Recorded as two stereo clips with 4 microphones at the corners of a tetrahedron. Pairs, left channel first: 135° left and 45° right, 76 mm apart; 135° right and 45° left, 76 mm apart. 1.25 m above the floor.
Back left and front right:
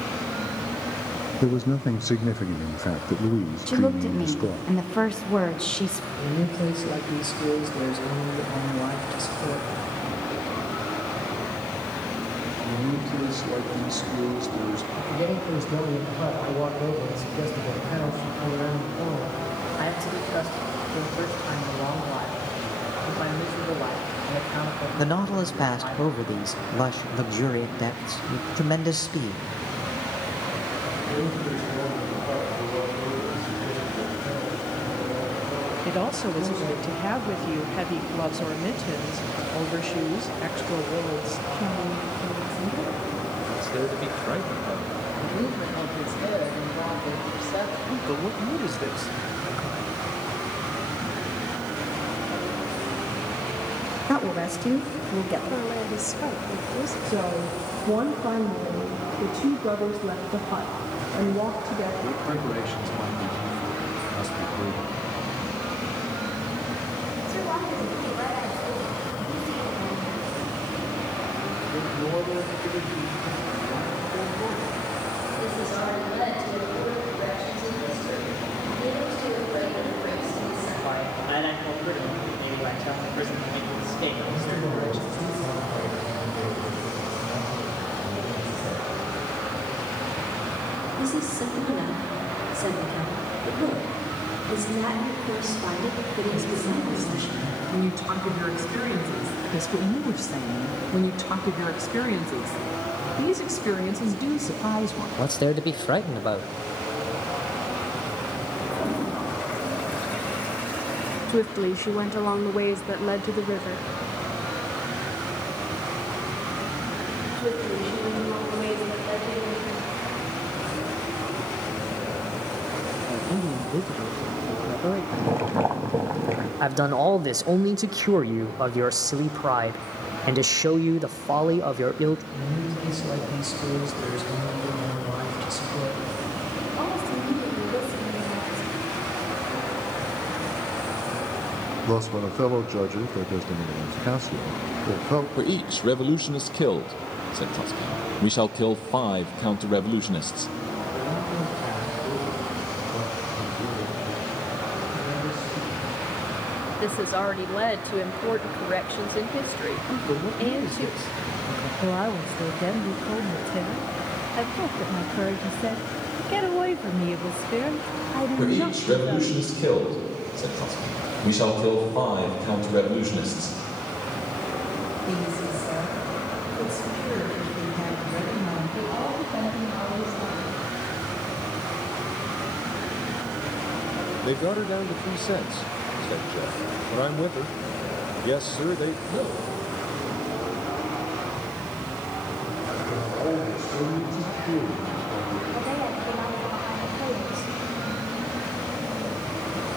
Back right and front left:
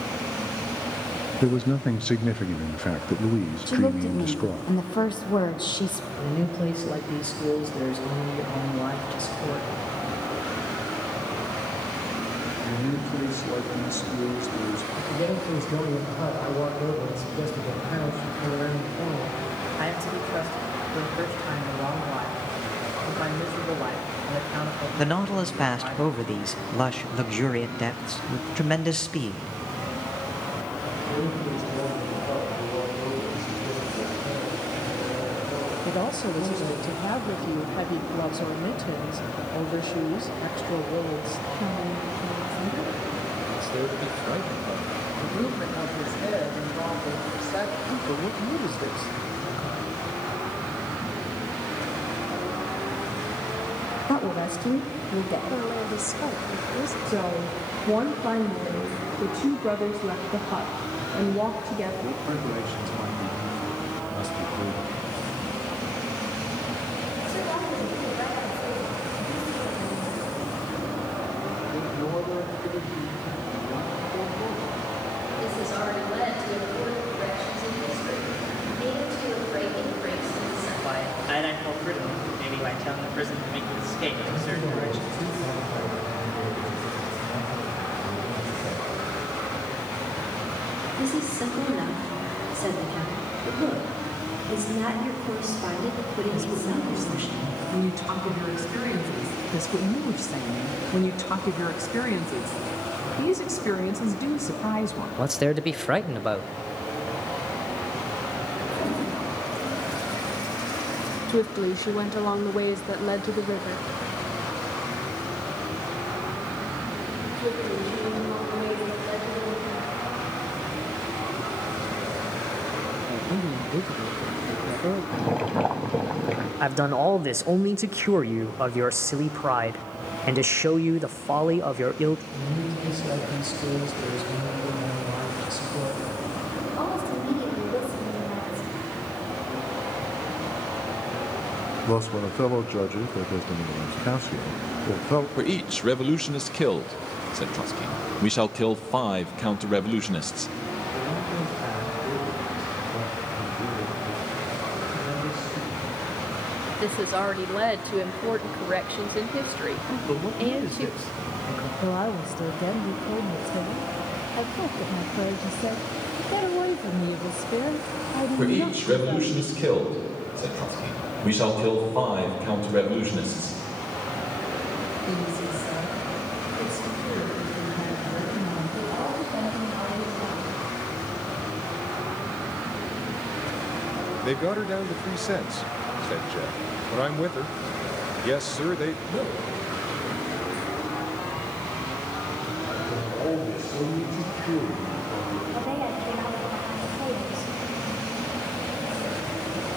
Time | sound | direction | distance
1.4 | a man speaking | 150° left | 0.6 m
3.7 | a woman speaking | 150° right | 1.1 m
6.2 | a man speaking | 150° left | 1.4 m
12.6 | a man speaking | 80° right | 1.6 m
14.9 | a man speaking | 170° left | 5 m
19.8 | a man speaking | 100° left | 3 m
25.0 | a man speaking | 145° left | 0.9 m
30.8 | a man speaking | 175° right | 8.5 m
35.9 | a woman speaking | 145° right | 1.1 m
41.5 | a woman speaking | 40° left | 10 m
43.5 | a man speaking | 30° left | 1.3 m
45.2 | a woman speaking | 150° left | 2.5 m
47.9 | a man speaking | 140° right | 0.9 m
54.1 | a woman speaking | 140° right | 1.5 m
55.5 | a woman speaking | 175° left | 0.8 m
57.0 | a woman speaking | 20° right | 1.9 m
62.0 | a man speaking | 50° left | 2 m
67.3 | a woman speaking | 175° right | 9.5 m
71.6 | a man speaking | 170° right | 3 m
75.4 | a woman speaking | 130° left | 6 m
80.8 | a man speaking | 135° left | 4 m
84.2 | a man speaking | 165° left | 6 m
91.0 | a woman speaking | straight ahead | 3.5 m
96.3 | a woman speaking | 5° left | 6.5 m
99.5 | a woman speaking | 175° left | 1.6 m
105.2 | a man speaking | 130° left | 0.6 m
108.7 | a toilet flushing | 160° right | 5 m
111.3 | a woman speaking | 175° right | 0.6 m
117.4 | a woman speaking | 35° left | 6.5 m
123.1 | a man speaking | 35° left | 0.7 m
125.1 | boiling | 20° right | 1.3 m
126.6 | a man speaking | 10° right | 0.5 m
132.3 | a man speaking | 40° left | 5 m
136.8 | a woman speaking | 160° left | 6.5 m
141.9 | a man speaking | 85° right | 0.8 m
145.4 | a man speaking | 140° left | 0.5 m
150.9 | a man speaking | 120° left | 3 m
156.8 | a woman speaking | 95° left | 0.6 m
159.9 | a man speaking | 150° left | 1.7 m
161.8 | a woman speaking | 155° right | 0.8 m
168.4 | a man speaking | 105° left | 5.5 m
175.1 | a woman speaking | 155° right | 9.5 m
178.7 | a woman speaking | 55° left | 6.5 m
184.2 | a man speaking | 135° left | 0.6 m
189.1 | a man speaking | 15° right | 1.9 m
192.7 | a man speaking | 170° left | 4.5 m
195.5 | a woman speaking | 10° left | 4 m